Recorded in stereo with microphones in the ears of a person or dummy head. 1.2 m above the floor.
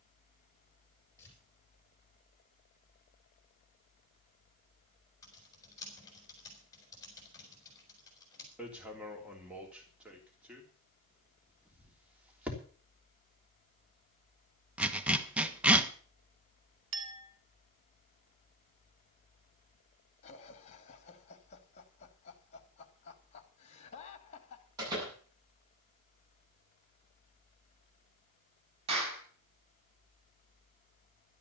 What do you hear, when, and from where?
1.2 s tearing paper: 10° left (ahead or behind), 9 m
5.2 s typing on a keyboard: 15° left (ahead or behind), 6.5 m
8.6 s hammering: 10° right (ahead or behind), 3 m
14.8 s a zipper: 10° right (ahead or behind), 1.3 m
16.9 s a clink: 80° right, 4 m
20.2 s laughter: 35° left (ahead or behind), 2.5 m
24.8 s a door slam: 25° right (ahead or behind), 9 m
28.9 s a clap: 35° right (ahead or behind), 8.5 m